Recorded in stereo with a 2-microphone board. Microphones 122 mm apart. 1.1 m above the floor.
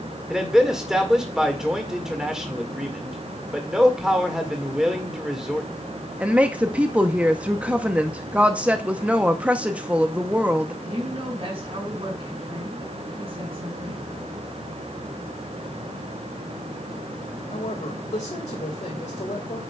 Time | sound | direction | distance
0.3 | a man speaking | 5° right (ahead or behind) | 1.7 m
6.2 | a woman speaking | 10° right (ahead or behind) | 0.6 m
10.8 | a woman speaking | 50° right (ahead or behind) | 5 m
17.5 | a woman speaking | 75° left (ahead or behind) | 2 m